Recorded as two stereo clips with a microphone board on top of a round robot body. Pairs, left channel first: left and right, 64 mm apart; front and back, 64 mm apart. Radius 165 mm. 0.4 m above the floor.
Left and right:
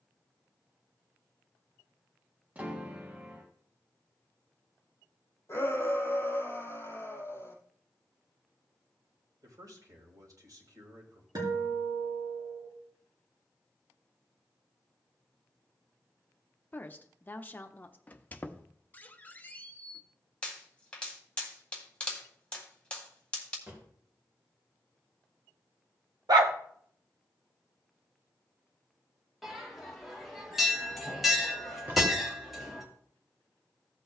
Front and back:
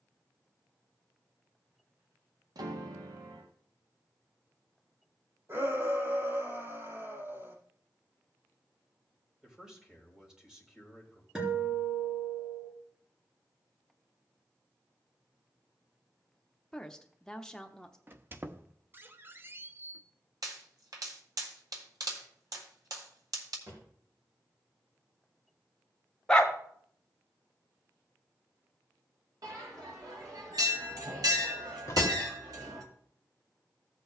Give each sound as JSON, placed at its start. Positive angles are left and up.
{"t": 2.5, "sound": "a piano", "azimuth_deg": -160, "distance_m": 0.5}
{"t": 5.5, "sound": "a shout", "azimuth_deg": 135, "distance_m": 4.5}
{"t": 9.4, "sound": "a man speaking", "azimuth_deg": -100, "distance_m": 3.5}
{"t": 11.3, "sound": "a guitar", "azimuth_deg": -100, "distance_m": 3.5}
{"t": 16.7, "sound": "a woman speaking", "azimuth_deg": 75, "distance_m": 0.9}
{"t": 18.1, "sound": "a squeak", "azimuth_deg": 145, "distance_m": 0.9}
{"t": 20.4, "sound": "a pop", "azimuth_deg": 165, "distance_m": 2.0}
{"t": 23.7, "sound": "a drawer", "azimuth_deg": -150, "distance_m": 3.5}
{"t": 26.3, "sound": "a dog barking", "azimuth_deg": -80, "distance_m": 1.1}
{"t": 29.4, "sound": "a bell", "azimuth_deg": -175, "distance_m": 2.5}
{"t": 31.9, "sound": "a drawer", "azimuth_deg": -35, "distance_m": 1.4}